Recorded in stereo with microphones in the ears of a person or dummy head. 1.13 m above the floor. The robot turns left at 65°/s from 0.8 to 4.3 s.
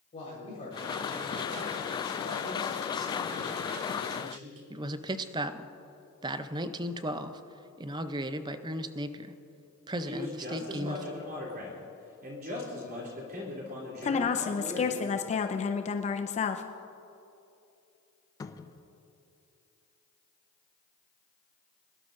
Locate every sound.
0.1 s a man speaking: 145° left, 4 m; by 4.6 s 85° right, 4 m
4.7 s a man speaking: 25° right (ahead or behind), 0.6 m
10.1 s a man speaking: 50° right (ahead or behind), 3 m
14.0 s a woman speaking: 35° left (ahead or behind), 0.7 m
18.4 s a cupboard door: 20° left (ahead or behind), 0.6 m